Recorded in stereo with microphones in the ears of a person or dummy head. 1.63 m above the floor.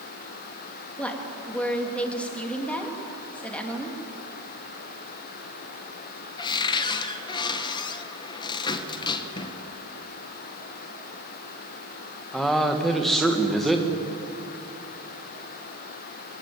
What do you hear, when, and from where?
1.0 s a woman speaking: 10° left (ahead or behind), 3 m
6.4 s a cupboard door: 30° left (ahead or behind), 1.4 m
12.3 s a man speaking: 5° right (ahead or behind), 1.6 m